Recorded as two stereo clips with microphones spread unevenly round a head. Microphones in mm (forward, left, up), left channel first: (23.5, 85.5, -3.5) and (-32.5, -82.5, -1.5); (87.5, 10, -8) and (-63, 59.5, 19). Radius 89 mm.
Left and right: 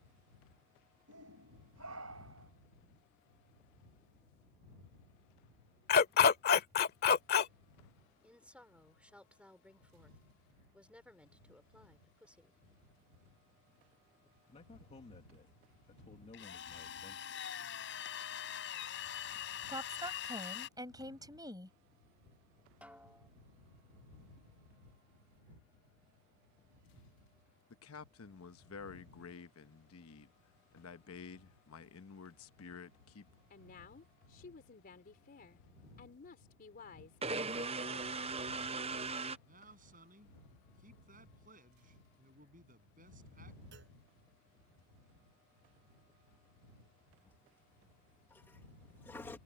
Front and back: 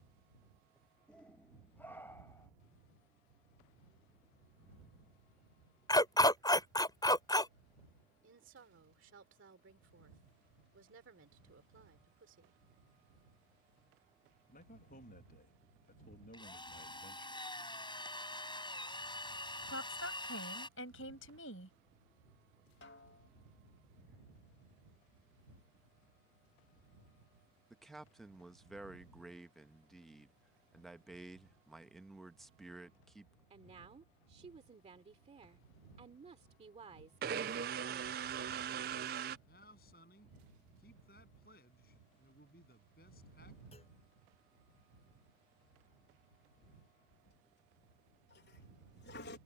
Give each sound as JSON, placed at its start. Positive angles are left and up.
{"t": 1.1, "sound": "a shout", "azimuth_deg": -105}
{"t": 5.9, "sound": "a dog barking", "azimuth_deg": 50}
{"t": 8.2, "sound": "a woman speaking", "azimuth_deg": 165}
{"t": 14.5, "sound": "a man speaking", "azimuth_deg": 15}
{"t": 16.3, "sound": "a drill", "azimuth_deg": 45}
{"t": 19.7, "sound": "a woman speaking", "azimuth_deg": -40}
{"t": 22.8, "sound": "a snare drum", "azimuth_deg": -30}
{"t": 27.7, "sound": "a man speaking", "azimuth_deg": 70}
{"t": 33.5, "sound": "a woman speaking", "azimuth_deg": 110}
{"t": 37.2, "sound": "a blender", "azimuth_deg": -165}
{"t": 39.5, "sound": "a man speaking", "azimuth_deg": -60}
{"t": 43.7, "sound": "a clunk", "azimuth_deg": -80}
{"t": 47.1, "sound": "a toilet flushing", "azimuth_deg": -10}